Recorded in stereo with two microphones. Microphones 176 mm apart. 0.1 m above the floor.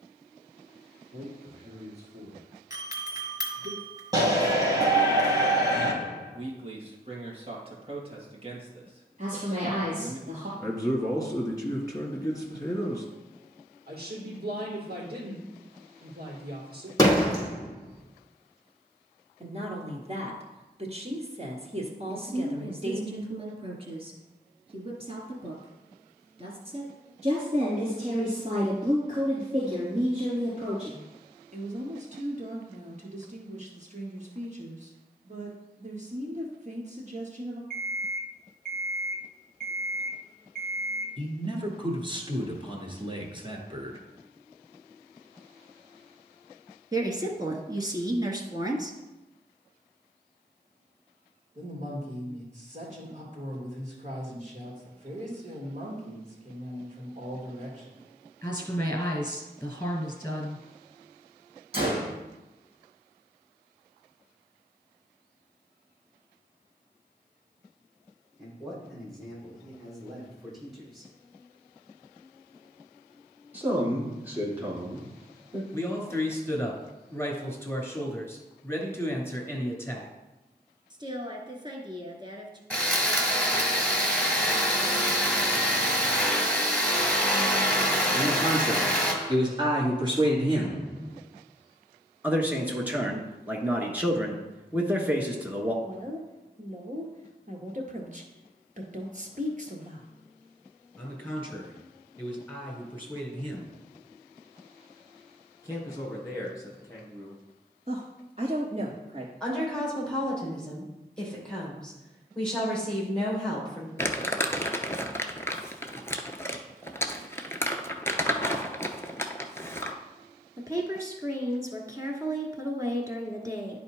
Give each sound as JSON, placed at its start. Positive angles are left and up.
{"t": 1.1, "sound": "a man speaking", "side_deg": -40, "distance_m": 2.0}
{"t": 2.7, "sound": "a doorbell", "side_deg": -20, "distance_m": 1.8}
{"t": 4.1, "sound": "a shout", "side_deg": -20, "distance_m": 2.5}
{"t": 6.3, "sound": "a man speaking", "side_deg": -35, "distance_m": 2.5}
{"t": 9.2, "sound": "a woman speaking", "side_deg": -45, "distance_m": 3.5}
{"t": 10.6, "sound": "a man speaking", "side_deg": 20, "distance_m": 1.7}
{"t": 13.9, "sound": "a woman speaking", "side_deg": -60, "distance_m": 3.0}
{"t": 17.0, "sound": "a door slam", "side_deg": 20, "distance_m": 4.0}
{"t": 19.4, "sound": "a woman speaking", "side_deg": -40, "distance_m": 1.7}
{"t": 22.1, "sound": "a woman speaking", "side_deg": -35, "distance_m": 1.8}
{"t": 27.2, "sound": "a woman speaking", "side_deg": -35, "distance_m": 3.5}
{"t": 31.5, "sound": "a woman speaking", "side_deg": -45, "distance_m": 1.8}
{"t": 37.7, "sound": "an alarm clock", "side_deg": -60, "distance_m": 1.2}
{"t": 41.2, "sound": "a man speaking", "side_deg": -30, "distance_m": 1.5}
{"t": 46.9, "sound": "a woman speaking", "side_deg": -20, "distance_m": 1.3}
{"t": 51.5, "sound": "a woman speaking", "side_deg": -40, "distance_m": 3.5}
{"t": 58.4, "sound": "a woman speaking", "side_deg": 10, "distance_m": 1.5}
{"t": 61.7, "sound": "a gunshot", "side_deg": -35, "distance_m": 2.5}
{"t": 68.4, "sound": "a man speaking", "side_deg": 0, "distance_m": 4.0}
{"t": 73.5, "sound": "a man speaking", "side_deg": -10, "distance_m": 3.5}
{"t": 75.7, "sound": "a man speaking", "side_deg": 15, "distance_m": 1.3}
{"t": 80.9, "sound": "a woman speaking", "side_deg": -25, "distance_m": 1.3}
{"t": 82.7, "sound": "sawing", "side_deg": 10, "distance_m": 1.3}
{"t": 88.1, "sound": "a man speaking", "side_deg": -25, "distance_m": 1.7}
{"t": 92.2, "sound": "a man speaking", "side_deg": -10, "distance_m": 1.1}
{"t": 95.8, "sound": "a woman speaking", "side_deg": -50, "distance_m": 1.5}
{"t": 101.0, "sound": "a man speaking", "side_deg": 10, "distance_m": 1.7}
{"t": 105.6, "sound": "a man speaking", "side_deg": 20, "distance_m": 3.0}
{"t": 107.9, "sound": "a woman speaking", "side_deg": -35, "distance_m": 3.5}
{"t": 109.4, "sound": "a woman speaking", "side_deg": 5, "distance_m": 3.5}
{"t": 114.0, "sound": "crumpling", "side_deg": 15, "distance_m": 0.6}
{"t": 120.6, "sound": "a woman speaking", "side_deg": -20, "distance_m": 1.2}